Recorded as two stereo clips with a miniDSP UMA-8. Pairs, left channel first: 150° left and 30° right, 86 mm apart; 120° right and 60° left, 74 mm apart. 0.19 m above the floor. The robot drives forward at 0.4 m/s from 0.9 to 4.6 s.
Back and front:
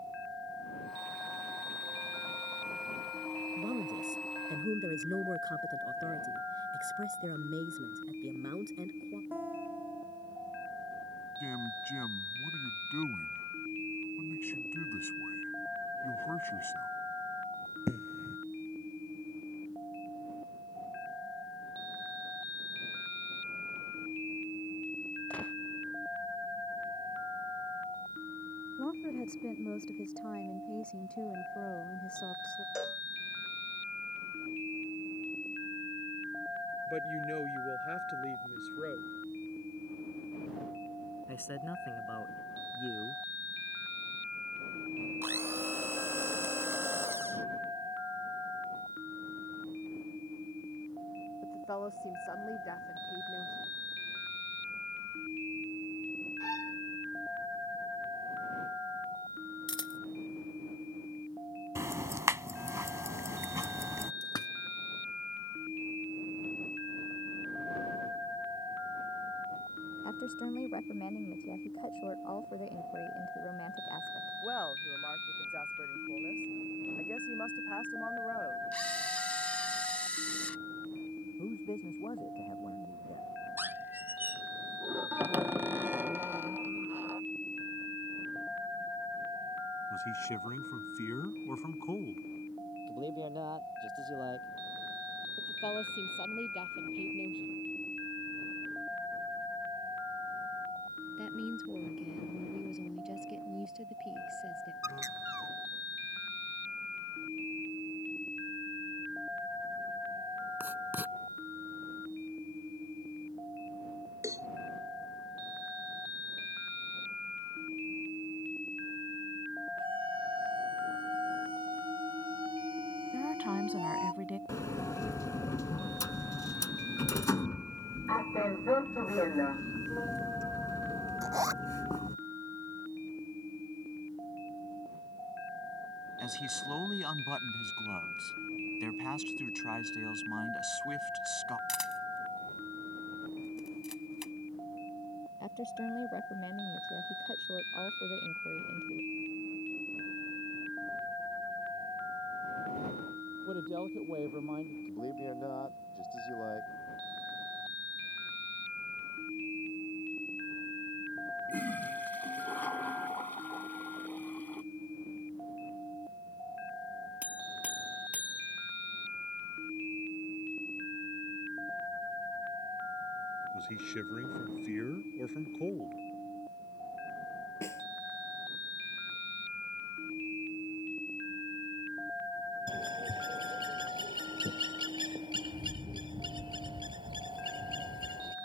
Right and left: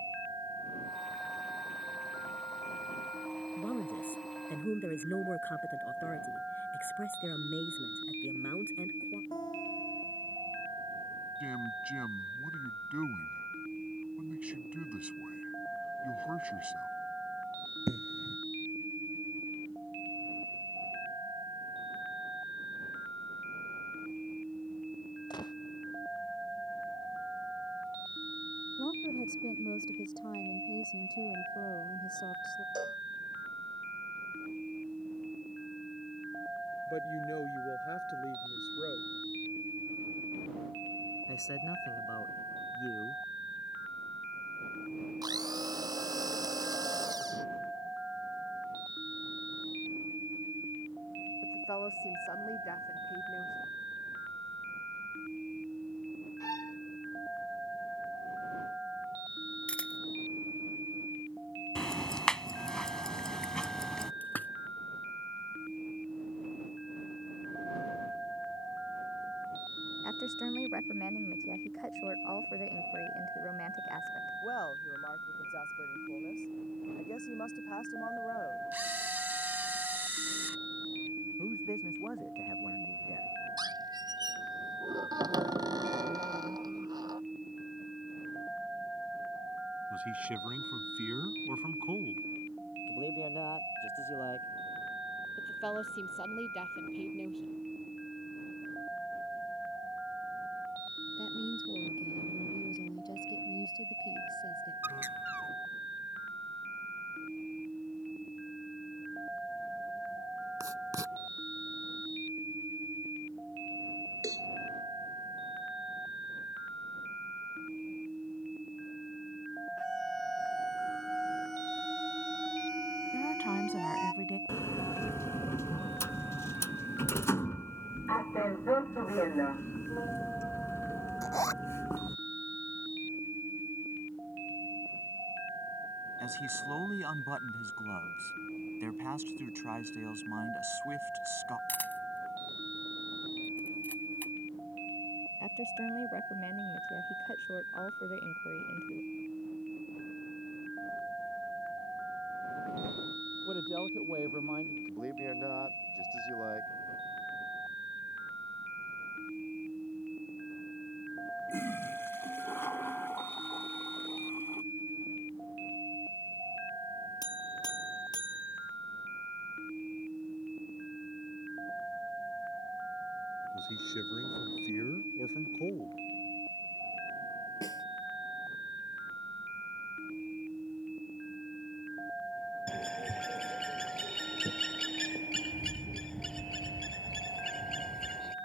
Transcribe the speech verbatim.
Volunteers, than whom there is no more competent authority, express their amazement at the amount and quality. Damn, Jim, what are you doing? What makes you do this way? You'll hurt yourself. Lawford had spent most of his time in pacing to and fro in his soft slip. But you know you will have to leave Miss Rowe. I said nothing about you. But the fellow seemed suddenly deaf and paid no heed. After sternly reprimanding Mitya, he cut short all further inquiry into the romantic aspect. Well, he remarked with exasperating coolness, I guess you must have passed him on the road. Whose business was it to have learned his death? Was he shivering from fear or from cold? You can believe me or not, just as you like. But the fellow seemed suddenly deaf and paid no heed. That means war again, when we was only just getting used to the peace, says Dick. There are times in our everyday... Atención subiendo. As he slowly unbuttoned his gloves, there passed through Trisdale's mind a swift scoff. After sternly reprimanding Mitya, he cut short all further inquiry into it. What a delicate way of reminding you. Believe me or not, just as you like. Was he shivering from fear or from cold?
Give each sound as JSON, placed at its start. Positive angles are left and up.
{"t": 3.6, "sound": "a woman speaking", "azimuth_deg": -55}
{"t": 9.3, "sound": "a guitar", "azimuth_deg": -100}
{"t": 11.4, "sound": "a man speaking", "azimuth_deg": 115}
{"t": 17.9, "sound": "an explosion", "azimuth_deg": 25}
{"t": 25.3, "sound": "a gunshot", "azimuth_deg": -135}
{"t": 28.8, "sound": "a woman speaking", "azimuth_deg": -130}
{"t": 32.8, "sound": "a cowbell", "azimuth_deg": 50}
{"t": 36.9, "sound": "a woman speaking", "azimuth_deg": -115}
{"t": 41.3, "sound": "a man speaking", "azimuth_deg": -150}
{"t": 45.2, "sound": "a blender", "azimuth_deg": 35}
{"t": 51.4, "sound": "a woman speaking", "azimuth_deg": -165}
{"t": 56.4, "sound": "a violin", "azimuth_deg": -160}
{"t": 59.7, "sound": "a camera shutter", "azimuth_deg": 165}
{"t": 61.8, "sound": "ticking", "azimuth_deg": -50}
{"t": 64.2, "sound": "a splash", "azimuth_deg": 175}
{"t": 70.0, "sound": "a woman speaking", "azimuth_deg": 155}
{"t": 74.4, "sound": "a woman speaking", "azimuth_deg": -140}
{"t": 78.7, "sound": "a camera shutter", "azimuth_deg": 90}
{"t": 81.4, "sound": "a man speaking", "azimuth_deg": 150}
{"t": 83.6, "sound": "a squeak", "azimuth_deg": 35}
{"t": 89.9, "sound": "a man speaking", "azimuth_deg": 120}
{"t": 92.9, "sound": "a man speaking", "azimuth_deg": -65}
{"t": 95.4, "sound": "a woman speaking", "azimuth_deg": 150}
{"t": 101.2, "sound": "a woman speaking", "azimuth_deg": -115}
{"t": 104.8, "sound": "a bird", "azimuth_deg": 10}
{"t": 110.6, "sound": "writing", "azimuth_deg": 35}
{"t": 114.2, "sound": "a cowbell", "azimuth_deg": 20}
{"t": 119.8, "sound": "a scream", "azimuth_deg": -35}
{"t": 123.1, "sound": "a woman speaking", "azimuth_deg": -85}
{"t": 124.5, "sound": "a sliding door", "azimuth_deg": -165}
{"t": 131.2, "sound": "a zipper", "azimuth_deg": -80}
{"t": 136.2, "sound": "a man speaking", "azimuth_deg": 50}
{"t": 141.7, "sound": "a camera shutter", "azimuth_deg": -105}
{"t": 145.4, "sound": "a woman speaking", "azimuth_deg": -175}
{"t": 153.4, "sound": "a woman speaking", "azimuth_deg": -20}
{"t": 154.8, "sound": "a man speaking", "azimuth_deg": 135}
{"t": 161.5, "sound": "a toilet flushing", "azimuth_deg": -155}
{"t": 167.2, "sound": "a buzzer", "azimuth_deg": -105}
{"t": 173.5, "sound": "a man speaking", "azimuth_deg": -110}
{"t": 177.6, "sound": "a snare drum", "azimuth_deg": -155}
{"t": 182.7, "sound": "a bird", "azimuth_deg": -40}